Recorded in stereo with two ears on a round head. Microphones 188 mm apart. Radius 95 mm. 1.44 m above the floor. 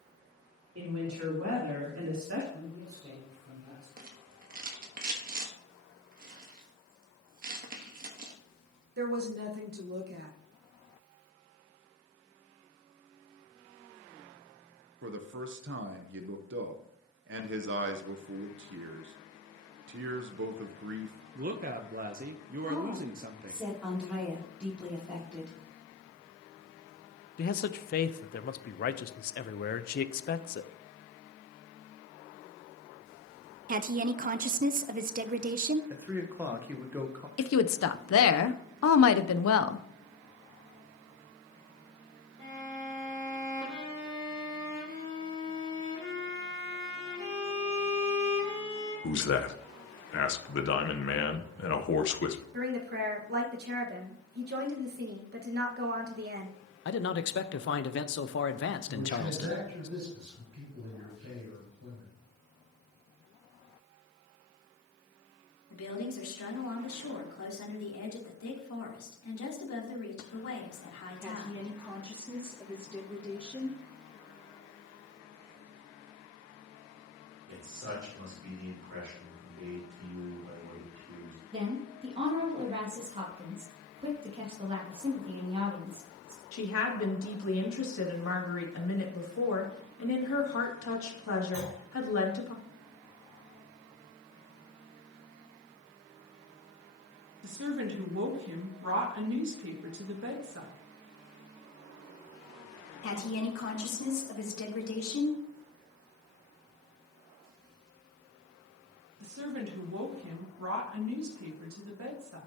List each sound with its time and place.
0.8 s a woman speaking: 65° right (ahead or behind), 3.5 m; by 2.4 s 75° right (ahead or behind), 2.5 m
2.5 s a man speaking: 20° right (ahead or behind), 4.5 m
4.0 s a rattle: 45° right (ahead or behind), 1.2 m
9.0 s a woman speaking: 55° right (ahead or behind), 1.3 m
15.0 s a man speaking: 65° right (ahead or behind), 0.7 m
21.4 s a woman speaking: 45° right (ahead or behind), 0.7 m
22.7 s a woman speaking: 5° right (ahead or behind), 3.5 m
27.4 s a man speaking: 50° left (ahead or behind), 0.6 m
33.7 s a woman speaking: 45° right (ahead or behind), 0.6 m
35.9 s a man speaking: 10° right (ahead or behind), 1.0 m
37.4 s a woman speaking: 75° left (ahead or behind), 0.6 m
42.4 s a violin: 25° right (ahead or behind), 3.5 m
49.0 s a man speaking: 55° left (ahead or behind), 0.9 m
52.5 s a woman speaking: 55° right (ahead or behind), 1.5 m
56.9 s a man speaking: 60° left (ahead or behind), 0.7 m
58.9 s a man speaking: 65° right (ahead or behind), 5 m
65.7 s a woman speaking: 85° left, 3 m
71.2 s a woman speaking: 10° right (ahead or behind), 2.5 m
77.5 s a man speaking: 60° right (ahead or behind), 3.5 m
81.5 s a woman speaking: 25° right (ahead or behind), 2 m
86.5 s a woman speaking: 80° left, 2.5 m
91.5 s a clunk: 70° right (ahead or behind), 4 m
97.4 s a woman speaking: 70° right (ahead or behind), 1.9 m
103.0 s a woman speaking: 80° left, 3 m
109.2 s a woman speaking: 75° right (ahead or behind), 1.9 m